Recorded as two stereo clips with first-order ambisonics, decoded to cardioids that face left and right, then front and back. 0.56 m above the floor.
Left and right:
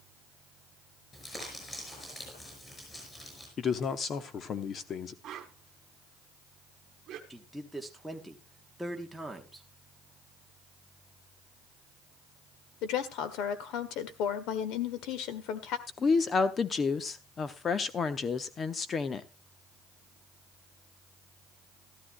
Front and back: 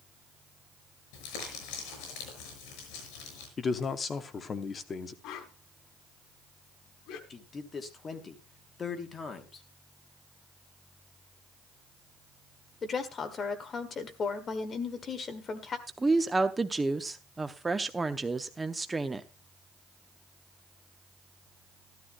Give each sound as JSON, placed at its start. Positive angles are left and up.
{"t": 1.1, "sound": "crumpling", "azimuth_deg": 15, "distance_m": 6.0}
{"t": 3.6, "sound": "a man speaking", "azimuth_deg": 50, "distance_m": 0.8}
{"t": 5.2, "sound": "a whoosh", "azimuth_deg": -35, "distance_m": 1.1}
{"t": 7.3, "sound": "a man speaking", "azimuth_deg": -5, "distance_m": 1.0}
{"t": 12.8, "sound": "a woman speaking", "azimuth_deg": 65, "distance_m": 1.4}
{"t": 15.9, "sound": "a woman speaking", "azimuth_deg": 115, "distance_m": 0.6}